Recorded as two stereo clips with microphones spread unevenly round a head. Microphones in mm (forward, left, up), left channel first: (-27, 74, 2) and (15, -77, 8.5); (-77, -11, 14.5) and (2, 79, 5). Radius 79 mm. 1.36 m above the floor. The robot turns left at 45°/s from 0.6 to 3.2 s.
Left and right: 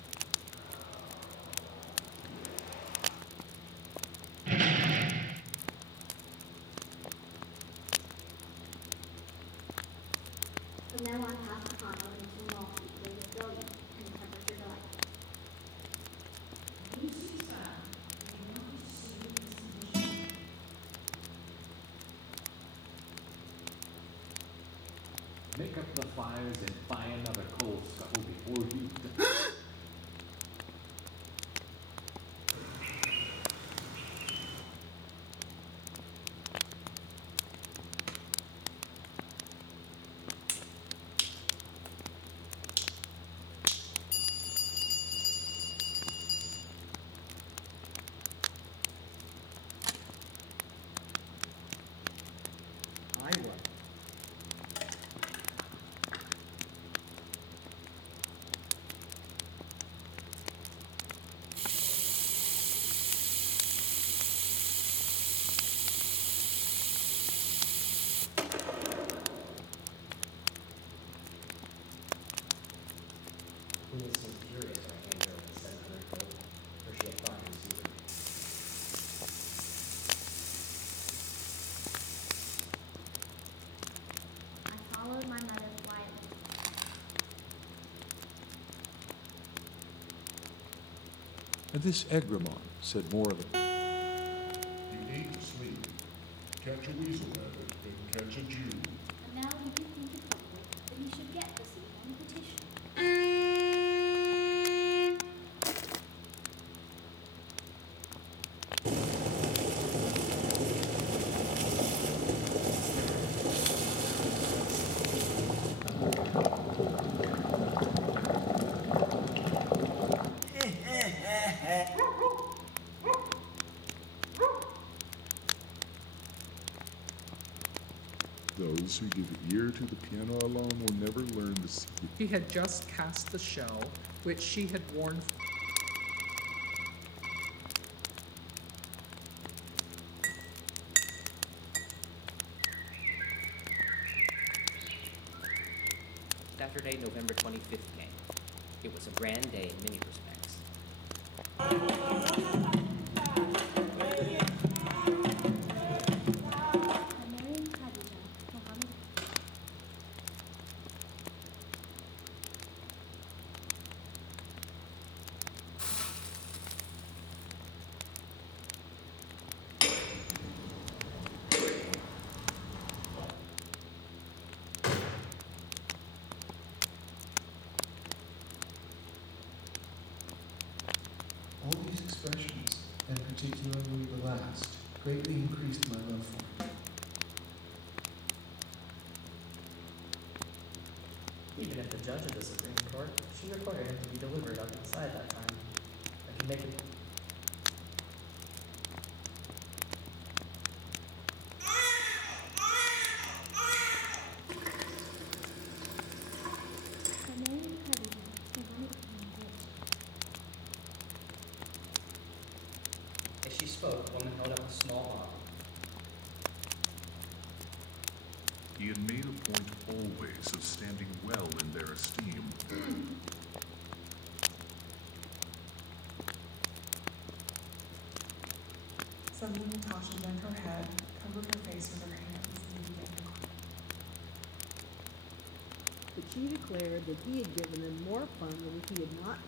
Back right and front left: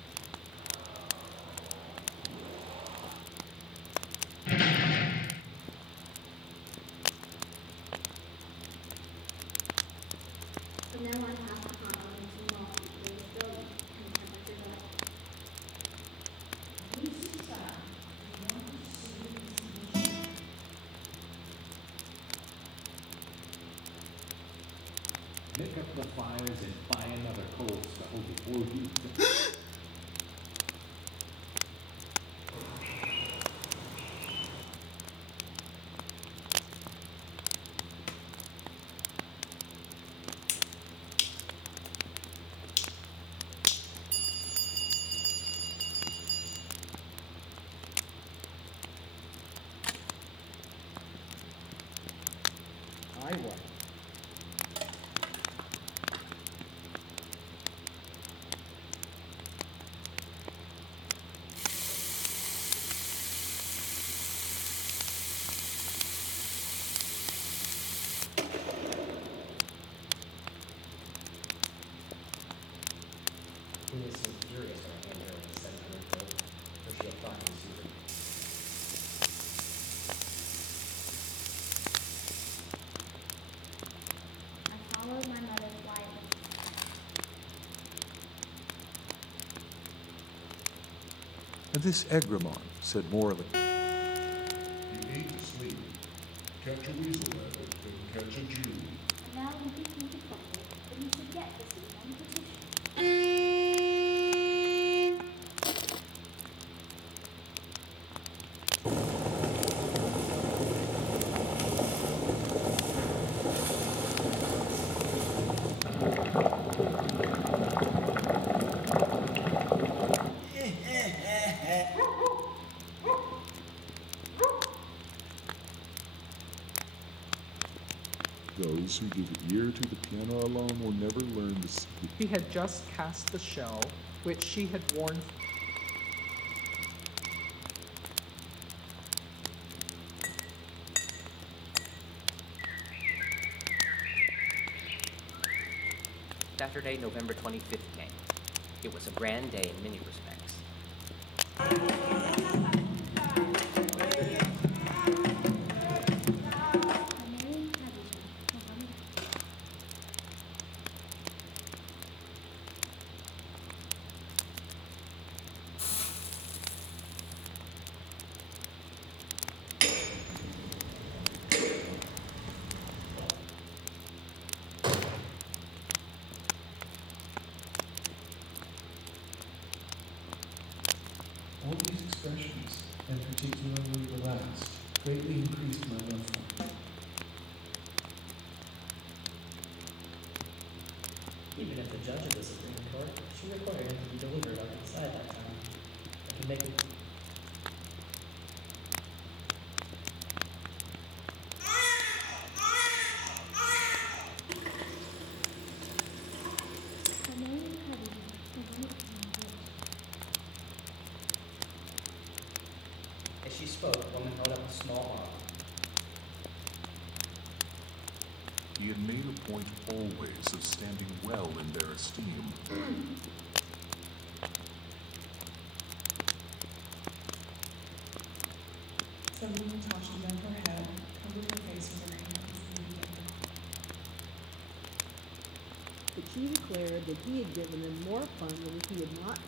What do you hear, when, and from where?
4.5 s a door slam: 115° right, 0.8 m
10.9 s a woman speaking: 40° left, 5 m
16.8 s a woman speaking: 60° right, 7.5 m
19.9 s a guitar: 20° right, 8.5 m
25.5 s a man speaking: 5° right, 3 m
29.2 s a gasp: 155° right, 0.7 m
32.5 s a bird: 55° right, 5.5 m
38.1 s a pop: 105° right, 1.4 m
40.5 s a finger snap: 150° right, 1.2 m
44.1 s a bell: 65° left, 5 m
49.8 s a camera shutter: 80° right, 0.6 m
53.1 s a man speaking: 60° right, 1.5 m
54.8 s crushing: 90° left, 2.5 m
61.5 s a running tap: 50° right, 0.5 m
68.4 s a gunshot: straight ahead, 1.4 m
73.9 s a man speaking: 170° left, 5 m
78.1 s frying: 30° left, 4.5 m
84.7 s a woman speaking: 90° right, 3 m
86.4 s a pop: 115° right, 1.5 m
91.7 s a man speaking: 165° left, 0.8 m
93.5 s a guitar: 125° right, 1.2 m
94.9 s a man speaking: 110° right, 5.5 m
99.2 s a woman speaking: 30° right, 3.5 m
103.0 s a violin: 80° left, 1.7 m
105.6 s crushing: 175° left, 0.7 m
108.8 s boiling: 30° right, 2.5 m
115.8 s boiling: 160° left, 1.7 m
120.4 s laughter: 5° left, 3 m
121.9 s a dog barking: 110° right, 2 m
128.6 s a man speaking: 75° left, 0.9 m
132.2 s a woman speaking: 40° right, 1.2 m
135.4 s typing on a keyboard: 10° left, 1.6 m
140.2 s a clink: 60° right, 1.2 m
142.6 s a bird: 135° right, 1.3 m
146.6 s a man speaking: 150° left, 2 m
151.6 s singing: 130° right, 1.6 m
157.2 s a woman speaking: 150° right, 2.5 m
159.2 s a pop: 85° right, 4 m
165.8 s a hiss: 170° right, 1.7 m
169.8 s hammering: 40° left, 5 m
174.8 s a gunshot: 100° left, 4.5 m
181.6 s a man speaking: 10° right, 6 m
186.6 s a snare drum: 165° right, 2.5 m
191.6 s a man speaking: 5° right, 7 m
201.6 s a baby crying: 120° right, 7.5 m
204.5 s a running tap: 10° right, 9.5 m
207.3 s a woman speaking: 115° right, 3 m
213.4 s a man speaking: 105° right, 6 m
218.8 s a man speaking: 100° left, 2.0 m
222.7 s throat clearing: 115° left, 4 m
229.3 s a woman speaking: straight ahead, 6 m
236.2 s a woman speaking: 65° left, 0.9 m